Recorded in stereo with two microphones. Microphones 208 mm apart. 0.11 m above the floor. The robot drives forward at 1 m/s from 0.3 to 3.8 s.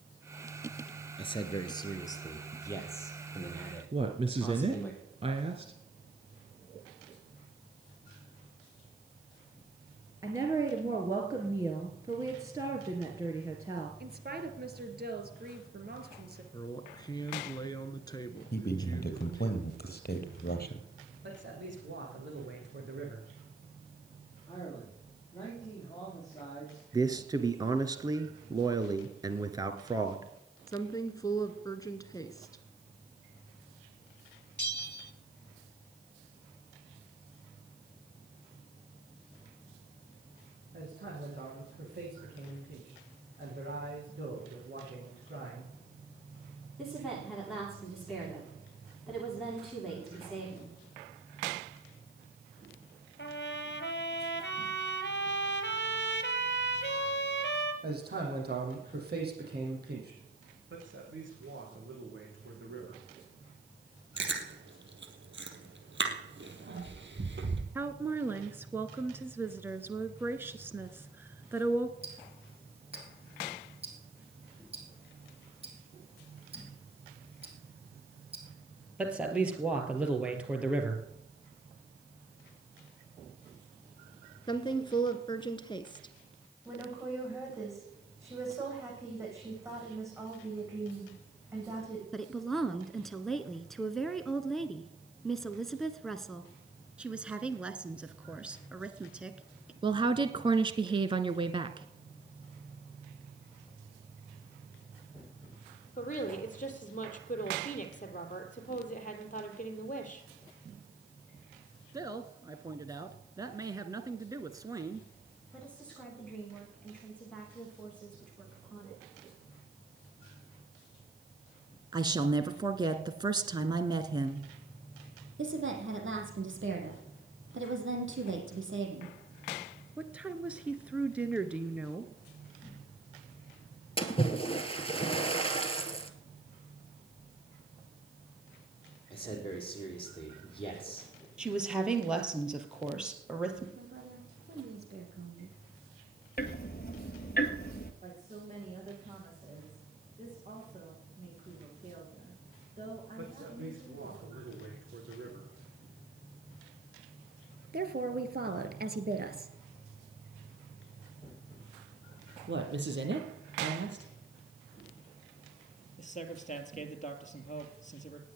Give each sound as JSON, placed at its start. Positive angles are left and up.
{"t": 1.2, "sound": "a man speaking", "side_deg": 25, "distance_m": 1.4}
{"t": 3.9, "sound": "a woman speaking", "side_deg": -30, "distance_m": 1.5}
{"t": 10.2, "sound": "a woman speaking", "side_deg": -15, "distance_m": 2.0}
{"t": 14.0, "sound": "a woman speaking", "side_deg": -50, "distance_m": 2.5}
{"t": 16.5, "sound": "a man speaking", "side_deg": 20, "distance_m": 1.2}
{"t": 18.5, "sound": "a man speaking", "side_deg": 50, "distance_m": 2.5}
{"t": 21.2, "sound": "a man speaking", "side_deg": -65, "distance_m": 6.0}
{"t": 24.5, "sound": "a man speaking", "side_deg": 15, "distance_m": 6.0}
{"t": 26.9, "sound": "a man speaking", "side_deg": -20, "distance_m": 1.4}
{"t": 30.7, "sound": "a woman speaking", "side_deg": 20, "distance_m": 1.1}
{"t": 34.6, "sound": "a bell", "side_deg": 55, "distance_m": 0.7}
{"t": 40.7, "sound": "a man speaking", "side_deg": -55, "distance_m": 8.0}
{"t": 46.8, "sound": "a woman speaking", "side_deg": 0, "distance_m": 9.5}
{"t": 53.2, "sound": "a trumpet", "side_deg": 60, "distance_m": 1.9}
{"t": 57.8, "sound": "a man speaking", "side_deg": -50, "distance_m": 6.0}
{"t": 60.7, "sound": "a man speaking", "side_deg": -70, "distance_m": 6.5}
{"t": 64.2, "sound": "chewing", "side_deg": -65, "distance_m": 2.5}
{"t": 67.8, "sound": "a woman speaking", "side_deg": -10, "distance_m": 1.2}
{"t": 72.0, "sound": "ticking", "side_deg": -30, "distance_m": 4.0}
{"t": 79.0, "sound": "a man speaking", "side_deg": -5, "distance_m": 2.5}
{"t": 84.5, "sound": "a woman speaking", "side_deg": 25, "distance_m": 1.2}
{"t": 86.7, "sound": "a woman speaking", "side_deg": -15, "distance_m": 9.0}
{"t": 92.1, "sound": "a woman speaking", "side_deg": 0, "distance_m": 1.2}
{"t": 97.0, "sound": "a woman speaking", "side_deg": -5, "distance_m": 1.2}
{"t": 99.8, "sound": "a woman speaking", "side_deg": -25, "distance_m": 1.1}
{"t": 106.0, "sound": "a woman speaking", "side_deg": 40, "distance_m": 3.0}
{"t": 111.9, "sound": "a man speaking", "side_deg": -15, "distance_m": 1.2}
{"t": 115.5, "sound": "a woman speaking", "side_deg": 5, "distance_m": 8.0}
{"t": 121.9, "sound": "a woman speaking", "side_deg": -20, "distance_m": 1.3}
{"t": 125.4, "sound": "a woman speaking", "side_deg": -70, "distance_m": 4.0}
{"t": 130.0, "sound": "a woman speaking", "side_deg": -5, "distance_m": 1.2}
{"t": 134.0, "sound": "a splash", "side_deg": 30, "distance_m": 1.5}
{"t": 139.1, "sound": "a man speaking", "side_deg": 25, "distance_m": 5.0}
{"t": 141.4, "sound": "a woman speaking", "side_deg": -5, "distance_m": 2.5}
{"t": 143.8, "sound": "a woman speaking", "side_deg": -55, "distance_m": 4.5}
{"t": 146.4, "sound": "ticking", "side_deg": 50, "distance_m": 1.6}
{"t": 148.0, "sound": "a woman speaking", "side_deg": -35, "distance_m": 8.5}
{"t": 153.2, "sound": "a man speaking", "side_deg": -70, "distance_m": 5.5}
{"t": 157.7, "sound": "a woman speaking", "side_deg": -50, "distance_m": 1.9}
{"t": 162.5, "sound": "a woman speaking", "side_deg": -60, "distance_m": 3.0}
{"t": 166.0, "sound": "a man speaking", "side_deg": 35, "distance_m": 2.5}